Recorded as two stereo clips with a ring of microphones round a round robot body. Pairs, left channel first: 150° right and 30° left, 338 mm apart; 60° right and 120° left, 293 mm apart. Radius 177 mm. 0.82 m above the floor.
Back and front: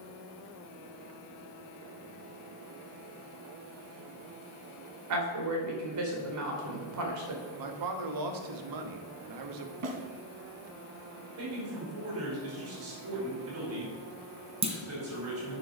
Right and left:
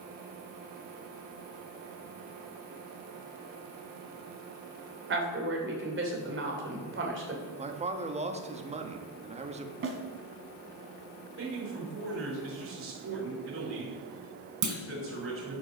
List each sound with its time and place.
5.1 s a woman speaking: 70° left, 2.5 m
7.6 s a man speaking: 50° left, 1.2 m
9.8 s a snare drum: 75° left, 1.6 m
11.4 s a man speaking: 75° left, 5 m
14.6 s a clunk: 105° left, 1.5 m